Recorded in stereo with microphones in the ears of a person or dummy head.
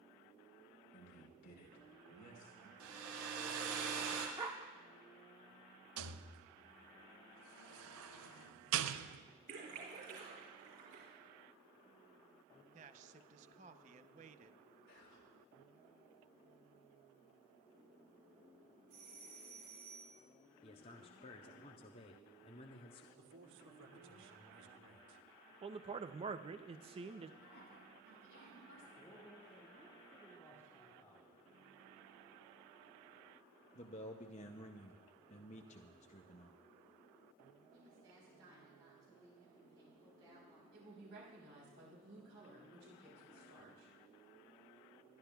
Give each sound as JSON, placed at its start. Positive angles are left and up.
{"t": 0.9, "sound": "a man speaking", "side_deg": 55, "distance_m": 3.5}
{"t": 2.8, "sound": "a hair dryer", "side_deg": -85, "distance_m": 2.0}
{"t": 4.4, "sound": "a dog barking", "side_deg": -15, "distance_m": 0.8}
{"t": 6.0, "sound": "a rattle", "side_deg": -85, "distance_m": 0.5}
{"t": 9.5, "sound": "a splash", "side_deg": -45, "distance_m": 4.0}
{"t": 12.7, "sound": "a man speaking", "side_deg": -35, "distance_m": 0.6}
{"t": 14.9, "sound": "whispering", "side_deg": 55, "distance_m": 3.0}
{"t": 18.9, "sound": "a doorbell", "side_deg": -30, "distance_m": 4.0}
{"t": 20.6, "sound": "a man speaking", "side_deg": 30, "distance_m": 0.6}
{"t": 23.1, "sound": "a man speaking", "side_deg": -65, "distance_m": 1.2}
{"t": 25.6, "sound": "a man speaking", "side_deg": -25, "distance_m": 0.6}
{"t": 27.4, "sound": "a woman speaking", "side_deg": 60, "distance_m": 5.0}
{"t": 29.0, "sound": "a man speaking", "side_deg": 15, "distance_m": 2.0}
{"t": 33.8, "sound": "a man speaking", "side_deg": 35, "distance_m": 0.6}
{"t": 37.7, "sound": "a woman speaking", "side_deg": -20, "distance_m": 6.5}
{"t": 40.7, "sound": "a woman speaking", "side_deg": -60, "distance_m": 6.5}